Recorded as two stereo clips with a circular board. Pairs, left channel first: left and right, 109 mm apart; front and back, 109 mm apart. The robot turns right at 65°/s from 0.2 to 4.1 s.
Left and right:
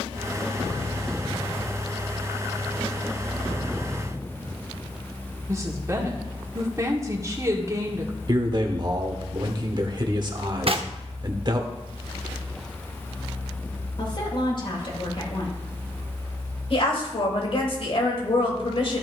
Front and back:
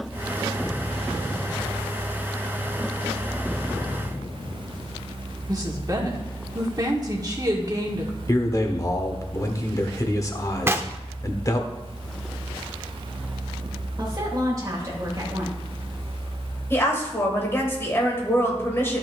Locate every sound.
5.5 s a woman speaking: 140° right, 1.6 m
8.3 s a man speaking: 50° right, 1.3 m
10.7 s knocking: 115° right, 0.6 m
14.0 s a woman speaking: 125° left, 2.5 m
16.7 s a woman speaking: 65° left, 2.5 m